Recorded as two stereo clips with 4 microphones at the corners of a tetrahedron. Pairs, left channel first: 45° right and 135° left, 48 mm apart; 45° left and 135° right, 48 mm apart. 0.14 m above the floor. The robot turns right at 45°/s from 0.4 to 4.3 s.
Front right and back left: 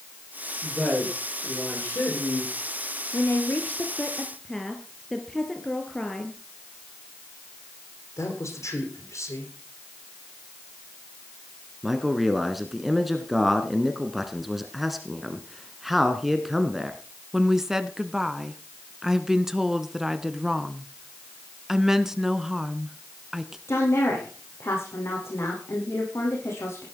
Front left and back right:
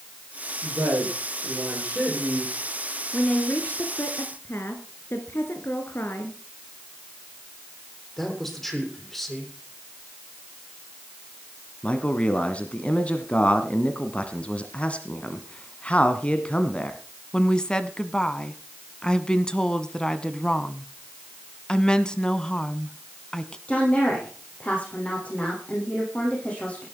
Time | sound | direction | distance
0.6 | a woman speaking | 135° right | 9.5 m
3.1 | a woman speaking | 20° right | 2 m
8.2 | a man speaking | 40° right | 7 m
11.8 | a man speaking | 50° left | 1.6 m
17.3 | a woman speaking | 75° left | 1.1 m
23.7 | a woman speaking | 15° right | 8 m